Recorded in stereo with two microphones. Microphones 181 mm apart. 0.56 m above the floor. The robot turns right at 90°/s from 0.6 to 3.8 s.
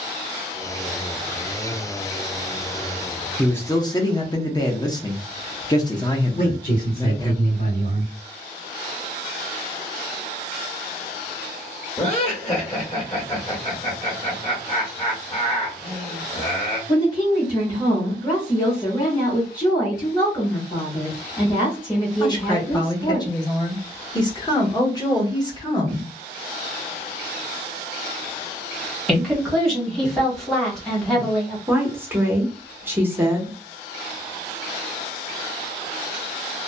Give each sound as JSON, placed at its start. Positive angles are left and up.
{"t": 3.4, "sound": "a man speaking", "side_deg": 5, "distance_m": 0.6}
{"t": 6.3, "sound": "a man speaking", "side_deg": 55, "distance_m": 2.0}
{"t": 12.0, "sound": "laughter", "side_deg": 30, "distance_m": 1.3}
{"t": 16.9, "sound": "a woman speaking", "side_deg": 20, "distance_m": 1.0}
{"t": 22.2, "sound": "a woman speaking", "side_deg": 20, "distance_m": 1.1}
{"t": 29.1, "sound": "a woman speaking", "side_deg": 0, "distance_m": 1.2}
{"t": 31.7, "sound": "a woman speaking", "side_deg": -10, "distance_m": 0.9}